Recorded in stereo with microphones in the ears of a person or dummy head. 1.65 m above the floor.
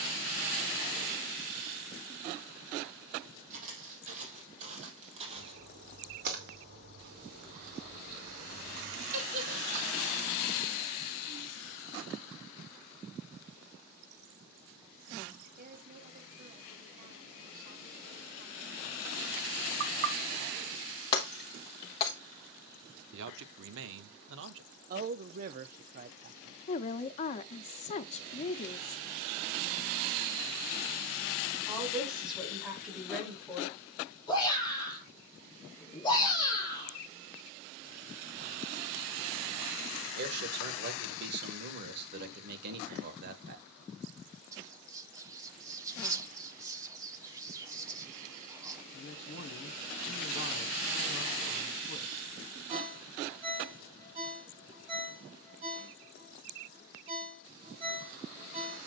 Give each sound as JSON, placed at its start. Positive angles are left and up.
{"t": 3.5, "sound": "footsteps", "side_deg": -45, "distance_m": 4.0}
{"t": 5.3, "sound": "a splash", "side_deg": -55, "distance_m": 2.5}
{"t": 9.1, "sound": "a giggle", "side_deg": -40, "distance_m": 1.5}
{"t": 15.6, "sound": "a woman speaking", "side_deg": -45, "distance_m": 3.0}
{"t": 19.8, "sound": "knocking", "side_deg": -70, "distance_m": 1.9}
{"t": 21.1, "sound": "breaking glass", "side_deg": 15, "distance_m": 0.8}
{"t": 23.1, "sound": "a man speaking", "side_deg": -70, "distance_m": 0.8}
{"t": 24.9, "sound": "a man speaking", "side_deg": -50, "distance_m": 0.6}
{"t": 26.7, "sound": "a woman speaking", "side_deg": 40, "distance_m": 0.8}
{"t": 31.7, "sound": "a woman speaking", "side_deg": -5, "distance_m": 5.5}
{"t": 34.3, "sound": "a shout", "side_deg": 25, "distance_m": 4.5}
{"t": 40.2, "sound": "a man speaking", "side_deg": -60, "distance_m": 1.7}
{"t": 44.5, "sound": "whispering", "side_deg": -20, "distance_m": 1.2}
{"t": 48.9, "sound": "a man speaking", "side_deg": 65, "distance_m": 1.3}
{"t": 52.7, "sound": "a ringtone", "side_deg": -30, "distance_m": 4.0}